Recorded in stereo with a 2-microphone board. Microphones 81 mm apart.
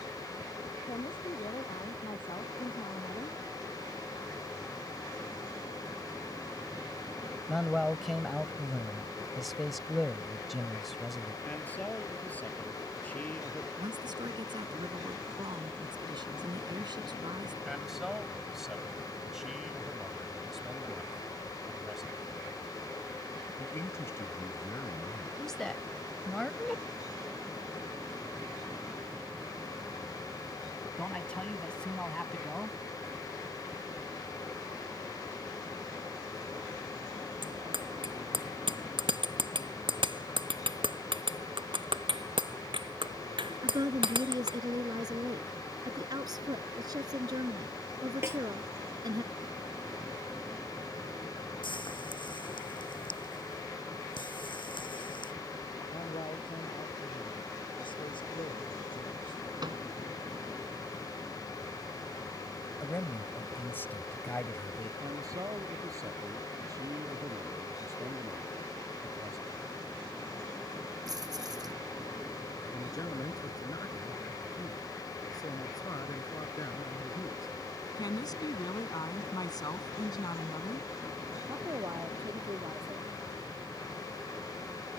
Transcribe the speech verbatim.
Can this be really I, myself, into another? Manuel came out of the room, his face blurred with Jimmy's resolution. And so, in a second, she... Once the story gets out, the river will crawl with expeditions, and the airships rise... And so, in a second, she and her mother will spend the night on the rest of the day. It interested me very much. Who's that? Martin? Don't I tell you that soon I'll have to go? Above in beauteous Italy lies a lake. At the Alps' foot, it shuts in Germany, over Tyrol, and... A remnant of instinct guided her way. And so, it was settled, she and her mother to spend the night at West. The gentleman took to knocking at the key, so Mozart and flopped down on his knees. Can this be really I, myself, and not another? After a while, it couldn't realize it.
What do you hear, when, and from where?
0.8 s a woman speaking: 70° left (ahead or behind); by 3.4 s 75° left (ahead or behind)
7.5 s a man speaking: centre (ahead or behind)
11.4 s a man speaking: 20° left (ahead or behind)
13.8 s a woman speaking: 65° right (ahead or behind)
17.6 s a man speaking: 5° right (ahead or behind)
23.6 s a man speaking: 35° left (ahead or behind)
25.4 s a woman speaking: 5° left (ahead or behind)
31.0 s a man speaking: 15° left (ahead or behind)
37.4 s a bicycle bell: 85° right
43.6 s a woman speaking: 55° right (ahead or behind)
48.2 s a snare drum: 30° right (ahead or behind)
51.6 s frying: 80° left
55.9 s a man speaking: 80° left
59.6 s a microwave: 60° right (ahead or behind)
62.8 s a man speaking: 25° left (ahead or behind)
65.0 s a man speaking: 45° right (ahead or behind)
71.1 s keys jangling: 50° right (ahead or behind)
72.7 s a man speaking: 50° left (ahead or behind)
78.0 s a woman speaking: 55° left (ahead or behind)
81.5 s a woman speaking: 45° right (ahead or behind)